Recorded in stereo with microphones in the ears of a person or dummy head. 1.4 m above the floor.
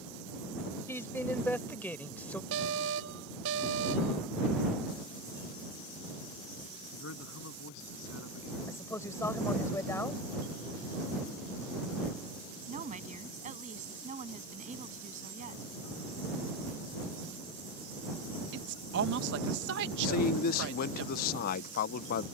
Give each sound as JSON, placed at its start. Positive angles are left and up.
{"t": 0.9, "sound": "a man speaking", "side_deg": 15}
{"t": 2.5, "sound": "an alarm", "side_deg": -70}
{"t": 6.9, "sound": "a man speaking", "side_deg": 70}
{"t": 8.7, "sound": "a woman speaking", "side_deg": 10}
{"t": 12.7, "sound": "a woman speaking", "side_deg": -40}
{"t": 18.5, "sound": "a woman speaking", "side_deg": -70}
{"t": 20.0, "sound": "a man speaking", "side_deg": 45}